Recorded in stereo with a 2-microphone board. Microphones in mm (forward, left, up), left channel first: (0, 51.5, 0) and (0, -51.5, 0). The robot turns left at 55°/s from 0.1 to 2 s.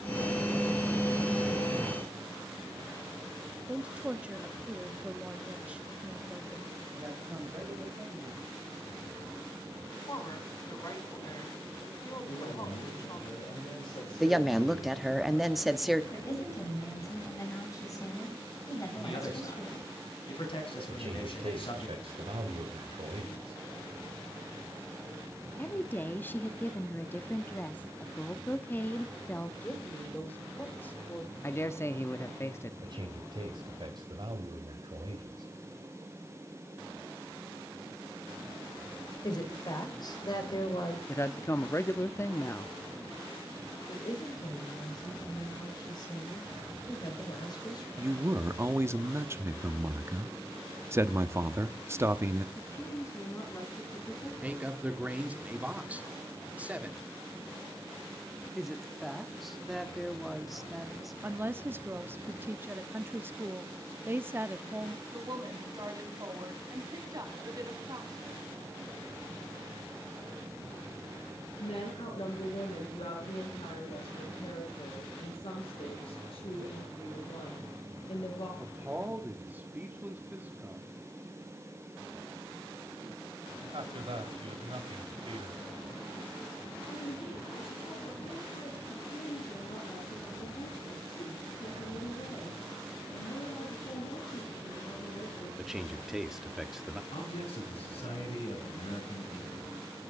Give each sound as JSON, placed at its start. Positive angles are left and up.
{"t": 3.7, "sound": "a woman speaking", "side_deg": -15, "distance_m": 1.0}
{"t": 6.9, "sound": "a woman speaking", "side_deg": -30, "distance_m": 3.5}
{"t": 9.9, "sound": "a woman speaking", "side_deg": 45, "distance_m": 4.0}
{"t": 12.3, "sound": "a woman speaking", "side_deg": 65, "distance_m": 7.0}
{"t": 14.2, "sound": "a woman speaking", "side_deg": 0, "distance_m": 1.0}
{"t": 16.1, "sound": "a woman speaking", "side_deg": 35, "distance_m": 7.0}
{"t": 18.9, "sound": "a man speaking", "side_deg": 60, "distance_m": 4.5}
{"t": 20.9, "sound": "a man speaking", "side_deg": -65, "distance_m": 2.5}
{"t": 25.6, "sound": "a woman speaking", "side_deg": 20, "distance_m": 0.9}
{"t": 29.6, "sound": "a woman speaking", "side_deg": 20, "distance_m": 2.5}
{"t": 31.4, "sound": "a man speaking", "side_deg": 25, "distance_m": 0.8}
{"t": 32.8, "sound": "a man speaking", "side_deg": -55, "distance_m": 3.0}
{"t": 39.2, "sound": "a woman speaking", "side_deg": 45, "distance_m": 3.0}
{"t": 41.1, "sound": "a woman speaking", "side_deg": 25, "distance_m": 0.6}
{"t": 43.9, "sound": "a woman speaking", "side_deg": 45, "distance_m": 2.5}
{"t": 48.0, "sound": "a man speaking", "side_deg": -25, "distance_m": 0.8}
{"t": 52.5, "sound": "a woman speaking", "side_deg": 30, "distance_m": 6.0}
{"t": 54.4, "sound": "a man speaking", "side_deg": -15, "distance_m": 1.7}
{"t": 58.5, "sound": "a woman speaking", "side_deg": 0, "distance_m": 1.5}
{"t": 61.2, "sound": "a woman speaking", "side_deg": -20, "distance_m": 0.7}
{"t": 65.1, "sound": "a woman speaking", "side_deg": -40, "distance_m": 4.5}
{"t": 71.6, "sound": "a woman speaking", "side_deg": 70, "distance_m": 9.0}
{"t": 78.6, "sound": "a man speaking", "side_deg": -15, "distance_m": 1.2}
{"t": 83.7, "sound": "a man speaking", "side_deg": -65, "distance_m": 3.0}
{"t": 86.9, "sound": "a woman speaking", "side_deg": 60, "distance_m": 5.5}
{"t": 88.9, "sound": "a woman speaking", "side_deg": 70, "distance_m": 9.0}
{"t": 95.6, "sound": "a man speaking", "side_deg": -5, "distance_m": 1.1}
{"t": 97.1, "sound": "a man speaking", "side_deg": 75, "distance_m": 6.5}